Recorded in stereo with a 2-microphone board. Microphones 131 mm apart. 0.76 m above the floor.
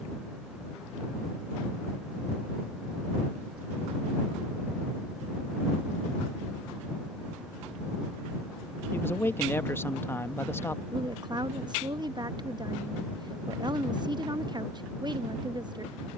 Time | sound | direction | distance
8.9 | a man speaking | 20° left (ahead or behind) | ?
10.9 | a woman speaking | 35° right (ahead or behind) | ?